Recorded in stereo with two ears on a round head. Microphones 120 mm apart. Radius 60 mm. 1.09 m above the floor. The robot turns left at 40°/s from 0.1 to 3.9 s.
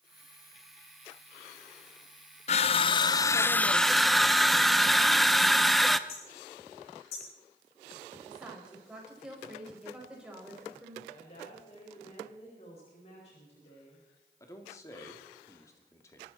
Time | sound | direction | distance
2.5 | crushing | 60° left | 0.6 m
6.1 | hammering | 85° left | 7.5 m
8.3 | a woman speaking | 5° right (ahead or behind) | 5.5 m
11.1 | a woman speaking | 45° left (ahead or behind) | 5 m
14.4 | a man speaking | 20° left (ahead or behind) | 2.5 m